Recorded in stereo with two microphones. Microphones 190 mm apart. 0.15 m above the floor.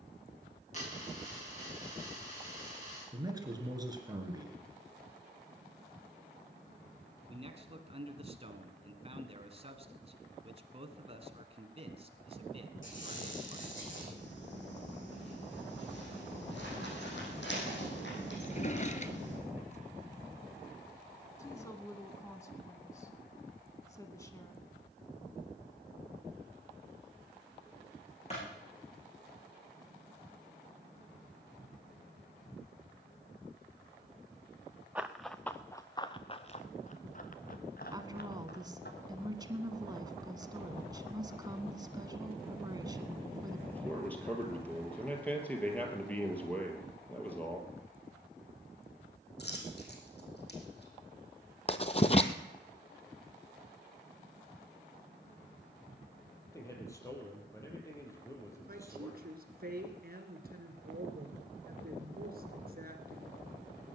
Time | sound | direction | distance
0.7 | a dropped coin | 40° left (ahead or behind) | 9 m
3.1 | a man speaking | 20° right (ahead or behind) | 2.5 m
7.3 | a man speaking | 30° right (ahead or behind) | 1.3 m
12.8 | a squeak | 80° left | 4.5 m
14.2 | crumpling | 65° left (ahead or behind) | 6.5 m
18.4 | a drawer | 40° left (ahead or behind) | 1.1 m
21.4 | a woman speaking | 15° left (ahead or behind) | 1.1 m
28.3 | a clap | 35° left (ahead or behind) | 8.5 m
35.0 | running footsteps | 10° right (ahead or behind) | 1.0 m
37.9 | a woman speaking | 20° right (ahead or behind) | 1.0 m
43.7 | a man speaking | 10° left (ahead or behind) | 3 m
49.4 | a dropped coin | 60° left (ahead or behind) | 3 m
51.7 | writing | 30° left (ahead or behind) | 0.9 m
56.5 | a man speaking | 15° left (ahead or behind) | 3.5 m
58.7 | a woman speaking | 55° right (ahead or behind) | 2 m